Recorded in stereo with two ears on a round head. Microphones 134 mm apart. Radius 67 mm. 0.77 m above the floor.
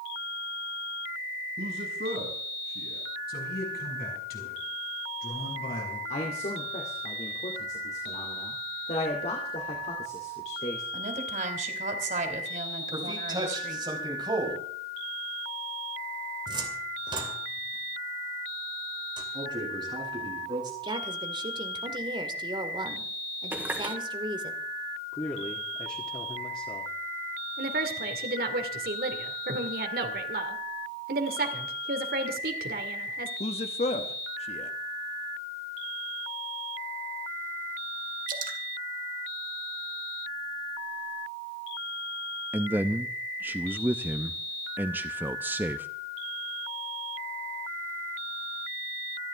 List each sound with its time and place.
1.6 s a man speaking: 80° right, 7 m
3.3 s a man speaking: 75° left (ahead or behind), 6 m
6.1 s a man speaking: 45° left (ahead or behind), 2.5 m
10.9 s a woman speaking: 50° right (ahead or behind), 3 m
12.9 s a man speaking: 30° right (ahead or behind), 5 m
16.5 s a cupboard door: 35° right (ahead or behind), 2.5 m
19.3 s a man speaking: 30° right (ahead or behind), 9 m
20.8 s a woman speaking: 35° right (ahead or behind), 2 m
23.5 s a running tap: 10° right (ahead or behind), 1.5 m
25.1 s a man speaking: 30° left (ahead or behind), 1.8 m
27.6 s a woman speaking: 70° right (ahead or behind), 2.5 m
33.4 s a man speaking: 45° left (ahead or behind), 1.4 m
38.3 s dripping: 55° right (ahead or behind), 1.7 m
42.5 s a man speaking: 15° right (ahead or behind), 0.5 m